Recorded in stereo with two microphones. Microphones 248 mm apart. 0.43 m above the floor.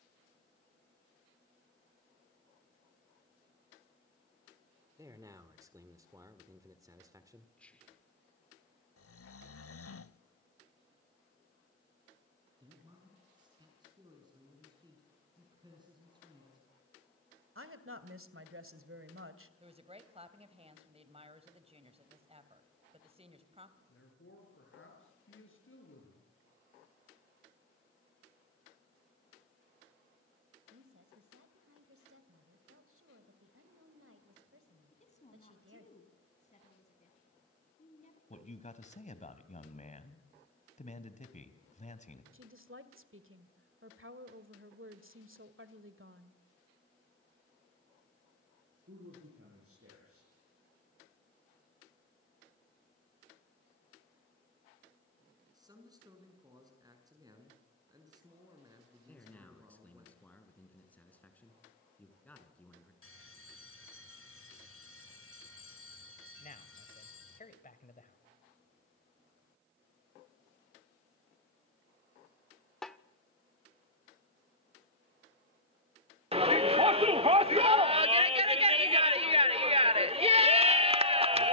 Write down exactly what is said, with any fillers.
"There now," exclaimed the squire with infinite satisfaction. I have not missed my dresses very much. There was a great clapping of hands from the admirers of the juniors at this effort, but the seniors promptly. Therefore, perhaps he is still with them. Princess, who sat behind her stepmother, felt sure that the unknown knight was personally, but she dared, said Elizabeth. You never. What you got to say about it, young man? Demanded Dippy, glancing. She disliked speaking. Her power over her words seemed so utterly gone. Food was becoming scarce. Some disturbing pause acts again, and the smaller man begins. "There now," exclaimed the squire with infinite satisfaction. "You've got it, you and your..." "Now," I said, "carry it back into the house." Hustle! Hustle! Oh, get it, get it, get it! You got it, you got it, you got it! Yeah!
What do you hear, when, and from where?
5.0 s a man speaking: 15° right (ahead or behind), 1.5 m
7.6 s whispering: 5° left (ahead or behind), 0.9 m
9.0 s snoring: 65° left (ahead or behind), 0.5 m
12.6 s a man speaking: 20° right (ahead or behind), 5.5 m
17.6 s a woman speaking: 60° right (ahead or behind), 2.5 m
19.6 s a woman speaking: 25° right (ahead or behind), 2.5 m
23.9 s a man speaking: 55° left (ahead or behind), 7.5 m
30.7 s a woman speaking: 60° right (ahead or behind), 2.5 m
34.9 s a woman speaking: 30° left (ahead or behind), 3 m
38.3 s a man speaking: 30° left (ahead or behind), 2.5 m
42.3 s a woman speaking: 55° right (ahead or behind), 1.6 m
48.9 s a man speaking: 60° right (ahead or behind), 9 m
55.5 s a man speaking: 15° right (ahead or behind), 6 m
59.1 s a man speaking: 5° left (ahead or behind), 4 m
63.0 s a bell: 60° left (ahead or behind), 3 m
66.4 s a man speaking: 35° left (ahead or behind), 2.0 m
72.8 s a snare drum: centre (ahead or behind), 0.9 m
76.3 s a shout: 25° right (ahead or behind), 1.1 m